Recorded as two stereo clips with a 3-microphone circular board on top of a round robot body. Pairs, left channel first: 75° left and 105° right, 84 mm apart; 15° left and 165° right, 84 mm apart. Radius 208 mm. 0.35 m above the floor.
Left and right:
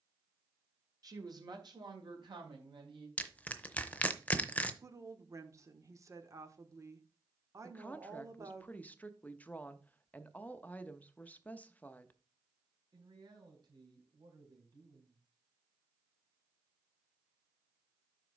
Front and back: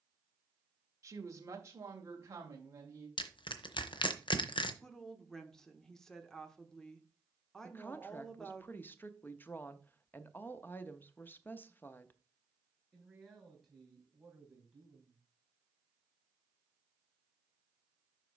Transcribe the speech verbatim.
She was much longer coming than he. Good old Remsen, he said affably. I the know contract all about... was pretty strictly drawn, and all items were specified. In reality, what are they doing?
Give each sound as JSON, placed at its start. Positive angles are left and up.
{"t": 1.0, "sound": "a woman speaking", "azimuth_deg": -125, "distance_m": 1.3}
{"t": 3.2, "sound": "crushing", "azimuth_deg": 0, "distance_m": 0.7}
{"t": 4.8, "sound": "a woman speaking", "azimuth_deg": -70, "distance_m": 1.3}
{"t": 7.6, "sound": "a woman speaking", "azimuth_deg": 30, "distance_m": 0.9}
{"t": 12.9, "sound": "a man speaking", "azimuth_deg": -75, "distance_m": 3.5}